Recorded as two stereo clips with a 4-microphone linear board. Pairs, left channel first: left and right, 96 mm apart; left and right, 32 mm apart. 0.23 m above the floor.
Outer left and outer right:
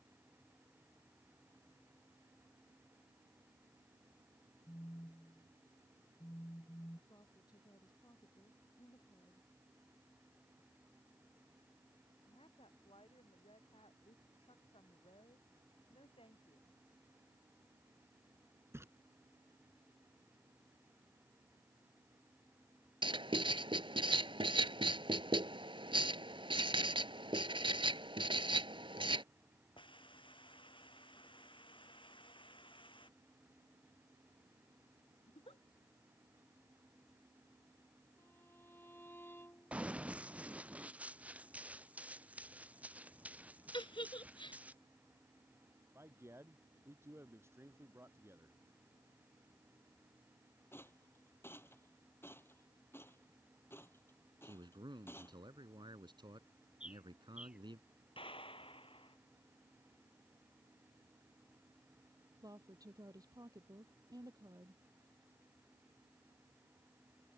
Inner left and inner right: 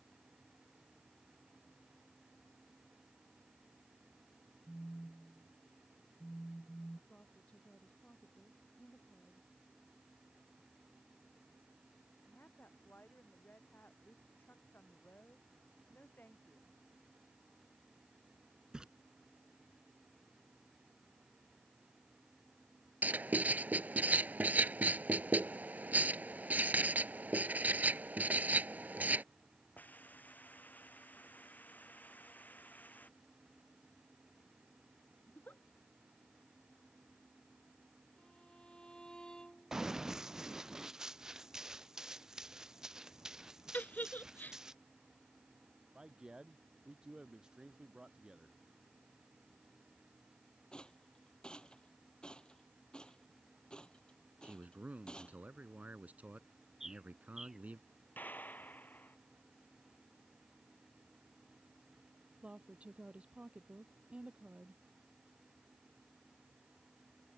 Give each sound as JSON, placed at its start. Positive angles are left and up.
{"t": 4.7, "sound": "a phone buzzing", "side_deg": 45}
{"t": 7.1, "sound": "a woman speaking", "side_deg": 45}
{"t": 12.2, "sound": "a woman speaking", "side_deg": 75}
{"t": 18.7, "sound": "a splash", "side_deg": -25}
{"t": 23.0, "sound": "writing", "side_deg": -60}
{"t": 29.8, "sound": "a hiss", "side_deg": 60}
{"t": 35.3, "sound": "a giggle", "side_deg": 80}
{"t": 38.2, "sound": "a violin", "side_deg": 25}
{"t": 39.7, "sound": "running footsteps", "side_deg": -15}
{"t": 43.7, "sound": "a giggle", "side_deg": 60}
{"t": 45.9, "sound": "a man speaking", "side_deg": -25}
{"t": 50.7, "sound": "a rattle", "side_deg": 25}
{"t": 54.4, "sound": "a man speaking", "side_deg": -55}
{"t": 56.8, "sound": "a bird", "side_deg": -10}
{"t": 58.2, "sound": "a gunshot", "side_deg": 65}
{"t": 62.4, "sound": "a woman speaking", "side_deg": -40}